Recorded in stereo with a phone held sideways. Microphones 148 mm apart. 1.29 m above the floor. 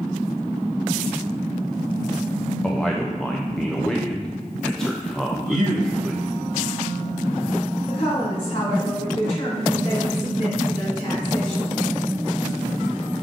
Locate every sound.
2.6 s a man speaking: 5° left (ahead or behind), 0.6 m
5.4 s a man speaking: 70° right (ahead or behind), 1.5 m
7.9 s a woman speaking: 40° left (ahead or behind), 2.5 m